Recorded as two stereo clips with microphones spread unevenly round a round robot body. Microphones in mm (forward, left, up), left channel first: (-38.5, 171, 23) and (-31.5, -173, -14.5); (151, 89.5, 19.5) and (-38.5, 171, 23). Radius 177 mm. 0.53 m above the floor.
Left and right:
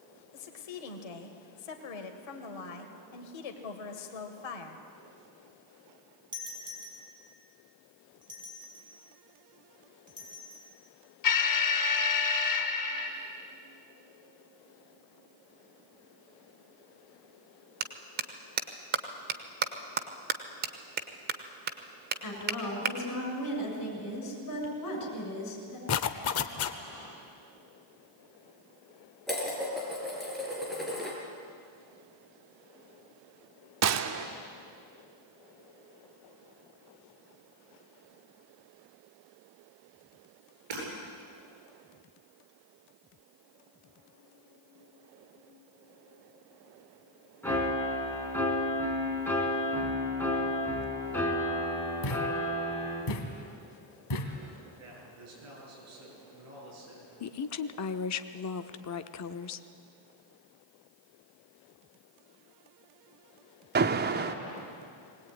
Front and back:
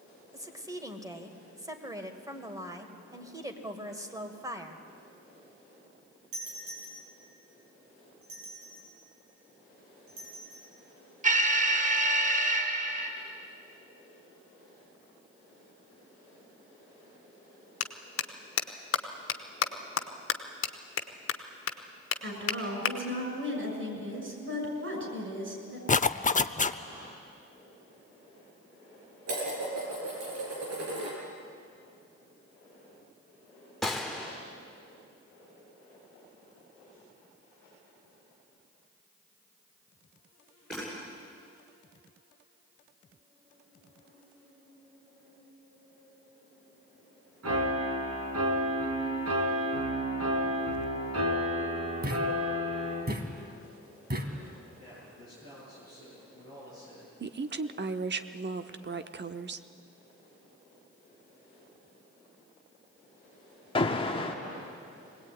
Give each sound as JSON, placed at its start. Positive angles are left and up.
{"t": 0.3, "sound": "a woman speaking", "azimuth_deg": 85, "distance_m": 2.5}
{"t": 6.3, "sound": "a doorbell", "azimuth_deg": -165, "distance_m": 5.5}
{"t": 11.2, "sound": "an alarm", "azimuth_deg": 110, "distance_m": 1.6}
{"t": 17.8, "sound": "a clap", "azimuth_deg": -30, "distance_m": 1.0}
{"t": 22.2, "sound": "a woman speaking", "azimuth_deg": 135, "distance_m": 7.0}
{"t": 25.9, "sound": "a zipper", "azimuth_deg": 35, "distance_m": 0.8}
{"t": 29.3, "sound": "dishes clattering", "azimuth_deg": 180, "distance_m": 5.5}
{"t": 33.8, "sound": "a gunshot", "azimuth_deg": -110, "distance_m": 1.0}
{"t": 40.7, "sound": "hammering", "azimuth_deg": -110, "distance_m": 9.5}
{"t": 47.4, "sound": "a piano", "azimuth_deg": 175, "distance_m": 4.5}
{"t": 52.0, "sound": "a thud", "azimuth_deg": 110, "distance_m": 2.5}
{"t": 54.8, "sound": "a man speaking", "azimuth_deg": -135, "distance_m": 9.5}
{"t": 57.2, "sound": "a woman speaking", "azimuth_deg": 135, "distance_m": 1.0}
{"t": 63.8, "sound": "an alarm", "azimuth_deg": -70, "distance_m": 0.9}